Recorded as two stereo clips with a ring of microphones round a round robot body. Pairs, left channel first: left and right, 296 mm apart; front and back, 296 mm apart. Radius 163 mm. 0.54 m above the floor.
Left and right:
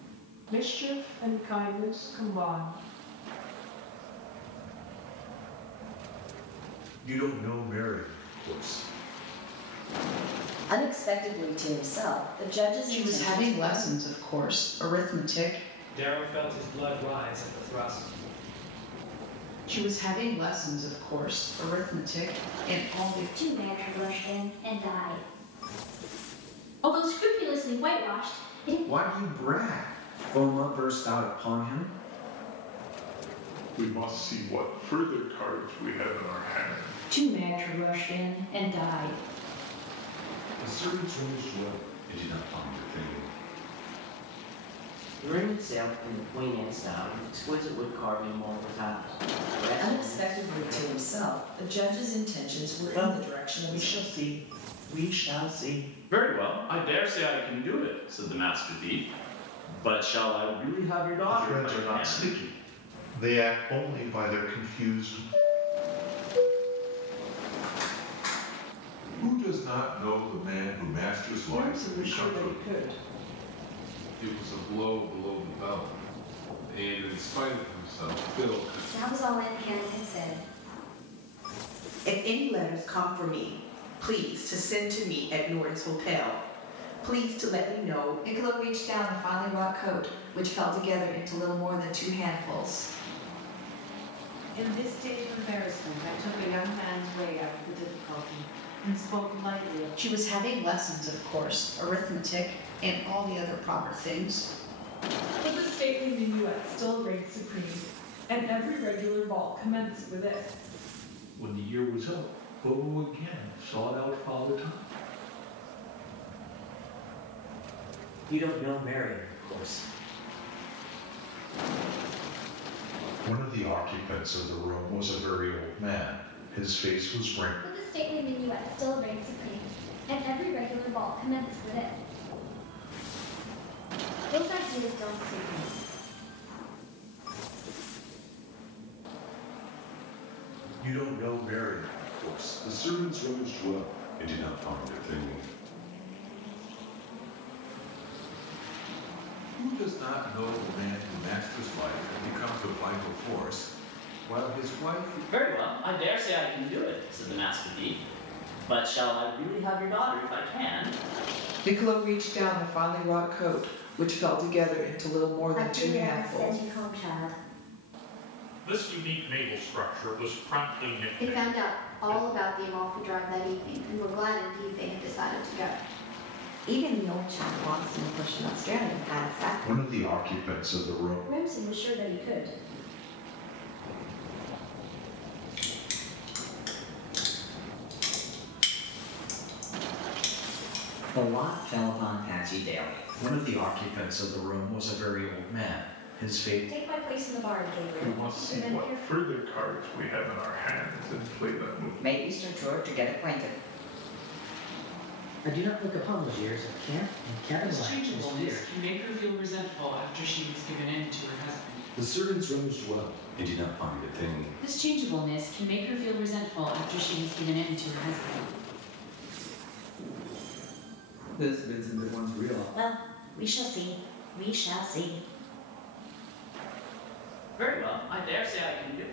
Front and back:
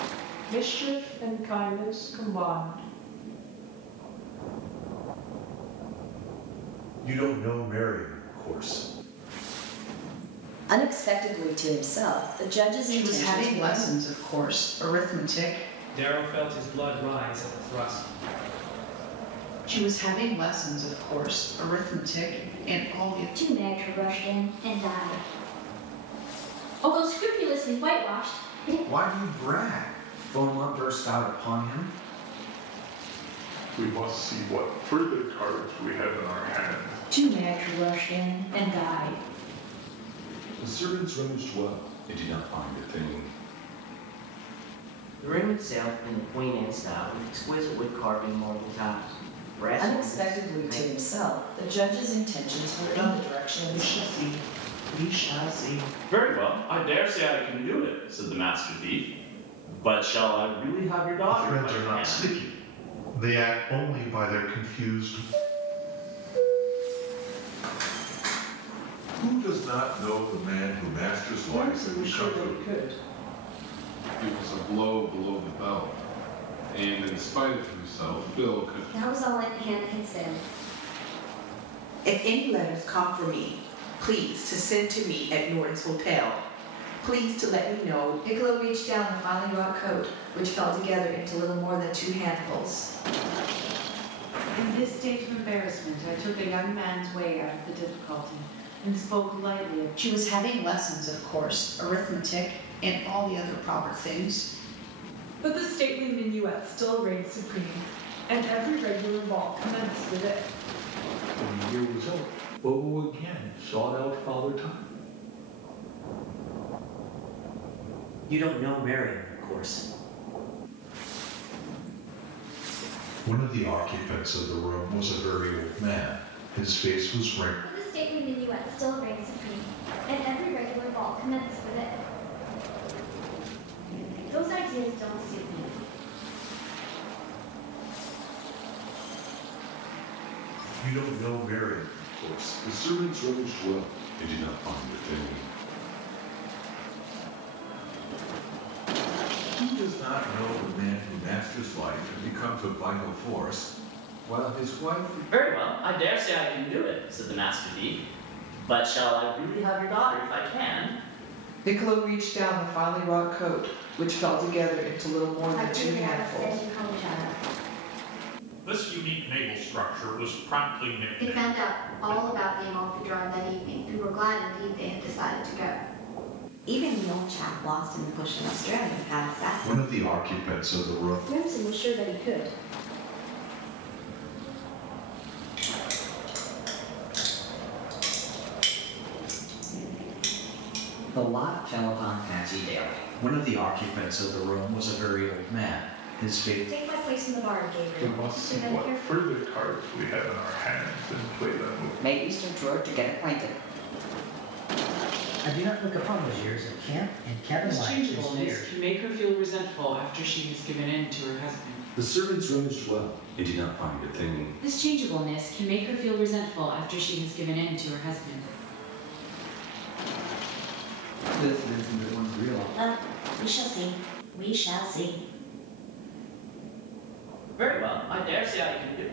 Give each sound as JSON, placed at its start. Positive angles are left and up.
{"t": 0.5, "sound": "a woman speaking", "azimuth_deg": -85, "distance_m": 1.2}
{"t": 7.0, "sound": "a man speaking", "azimuth_deg": -85, "distance_m": 2.0}
{"t": 10.7, "sound": "a woman speaking", "azimuth_deg": -170, "distance_m": 0.7}
{"t": 12.9, "sound": "a woman speaking", "azimuth_deg": 30, "distance_m": 0.7}
{"t": 15.9, "sound": "a man speaking", "azimuth_deg": -165, "distance_m": 1.2}
{"t": 19.7, "sound": "a woman speaking", "azimuth_deg": -130, "distance_m": 1.4}
{"t": 23.4, "sound": "a woman speaking", "azimuth_deg": -145, "distance_m": 1.7}
{"t": 26.8, "sound": "a woman speaking", "azimuth_deg": 105, "distance_m": 1.5}
{"t": 28.9, "sound": "a man speaking", "azimuth_deg": 55, "distance_m": 1.2}
{"t": 33.8, "sound": "a man speaking", "azimuth_deg": 120, "distance_m": 0.7}
{"t": 37.1, "sound": "a woman speaking", "azimuth_deg": 40, "distance_m": 1.0}
{"t": 40.6, "sound": "a man speaking", "azimuth_deg": -120, "distance_m": 1.7}
{"t": 45.2, "sound": "a man speaking", "azimuth_deg": -20, "distance_m": 1.2}
{"t": 49.8, "sound": "a woman speaking", "azimuth_deg": -85, "distance_m": 1.3}
{"t": 52.9, "sound": "a woman speaking", "azimuth_deg": -10, "distance_m": 1.0}
{"t": 56.1, "sound": "a man speaking", "azimuth_deg": 60, "distance_m": 1.0}
{"t": 61.3, "sound": "a man speaking", "azimuth_deg": -45, "distance_m": 1.6}
{"t": 65.3, "sound": "a chime", "azimuth_deg": 135, "distance_m": 0.6}
{"t": 69.2, "sound": "a man speaking", "azimuth_deg": -5, "distance_m": 1.4}
{"t": 71.5, "sound": "a woman speaking", "azimuth_deg": -40, "distance_m": 0.8}
{"t": 74.2, "sound": "a man speaking", "azimuth_deg": -110, "distance_m": 1.5}
{"t": 78.9, "sound": "a woman speaking", "azimuth_deg": 110, "distance_m": 0.9}
{"t": 82.0, "sound": "a woman speaking", "azimuth_deg": -130, "distance_m": 1.1}
{"t": 88.2, "sound": "a woman speaking", "azimuth_deg": 105, "distance_m": 1.3}
{"t": 94.5, "sound": "a woman speaking", "azimuth_deg": -115, "distance_m": 1.9}
{"t": 100.0, "sound": "a woman speaking", "azimuth_deg": -45, "distance_m": 0.8}
{"t": 105.4, "sound": "a woman speaking", "azimuth_deg": 160, "distance_m": 1.0}
{"t": 111.4, "sound": "a man speaking", "azimuth_deg": -105, "distance_m": 1.3}
{"t": 118.3, "sound": "a man speaking", "azimuth_deg": -155, "distance_m": 0.8}
{"t": 123.2, "sound": "a man speaking", "azimuth_deg": -50, "distance_m": 1.5}
{"t": 127.6, "sound": "a woman speaking", "azimuth_deg": 35, "distance_m": 0.9}
{"t": 134.3, "sound": "a woman speaking", "azimuth_deg": 20, "distance_m": 0.8}
{"t": 140.8, "sound": "a man speaking", "azimuth_deg": -50, "distance_m": 1.2}
{"t": 142.6, "sound": "a man speaking", "azimuth_deg": 95, "distance_m": 1.0}
{"t": 149.6, "sound": "a man speaking", "azimuth_deg": 80, "distance_m": 1.0}
{"t": 155.3, "sound": "a man speaking", "azimuth_deg": -145, "distance_m": 1.6}
{"t": 161.7, "sound": "a woman speaking", "azimuth_deg": 70, "distance_m": 0.8}
{"t": 165.6, "sound": "a woman speaking", "azimuth_deg": 55, "distance_m": 0.8}
{"t": 168.6, "sound": "a man speaking", "azimuth_deg": -75, "distance_m": 2.0}
{"t": 171.2, "sound": "a woman speaking", "azimuth_deg": 20, "distance_m": 1.5}
{"t": 176.7, "sound": "a woman speaking", "azimuth_deg": -15, "distance_m": 0.7}
{"t": 179.6, "sound": "a man speaking", "azimuth_deg": -155, "distance_m": 1.4}
{"t": 181.3, "sound": "a woman speaking", "azimuth_deg": -95, "distance_m": 1.6}
{"t": 185.6, "sound": "crushing", "azimuth_deg": 120, "distance_m": 0.6}
{"t": 191.2, "sound": "a man speaking", "azimuth_deg": 60, "distance_m": 0.7}
{"t": 193.2, "sound": "a man speaking", "azimuth_deg": 110, "distance_m": 1.2}
{"t": 196.7, "sound": "a woman speaking", "azimuth_deg": -170, "distance_m": 1.2}
{"t": 198.0, "sound": "a man speaking", "azimuth_deg": -105, "distance_m": 1.1}
{"t": 202.0, "sound": "a man speaking", "azimuth_deg": -115, "distance_m": 0.9}
{"t": 205.4, "sound": "a man speaking", "azimuth_deg": 35, "distance_m": 1.5}
{"t": 207.6, "sound": "a woman speaking", "azimuth_deg": -140, "distance_m": 1.7}
{"t": 212.0, "sound": "a man speaking", "azimuth_deg": -135, "distance_m": 1.3}
{"t": 214.6, "sound": "a woman speaking", "azimuth_deg": 125, "distance_m": 1.1}
{"t": 221.4, "sound": "a man speaking", "azimuth_deg": 25, "distance_m": 1.2}
{"t": 222.8, "sound": "a woman speaking", "azimuth_deg": 40, "distance_m": 1.0}
{"t": 227.6, "sound": "a man speaking", "azimuth_deg": 155, "distance_m": 1.0}